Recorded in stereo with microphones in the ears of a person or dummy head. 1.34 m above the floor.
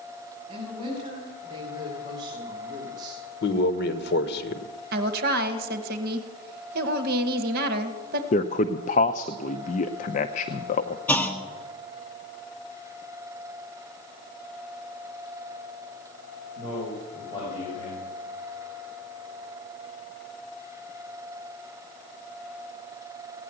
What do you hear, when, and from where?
0.5 s a woman speaking: 30° right (ahead or behind), 4.5 m; by 3.2 s 25° right (ahead or behind), 2.5 m
3.4 s a man speaking: 60° left (ahead or behind), 1.6 m
4.9 s a woman speaking: 55° right (ahead or behind), 1.3 m
8.3 s a man speaking: 45° left (ahead or behind), 0.7 m
11.1 s a clunk: 10° left (ahead or behind), 1.3 m
16.6 s a man speaking: 25° left (ahead or behind), 6.5 m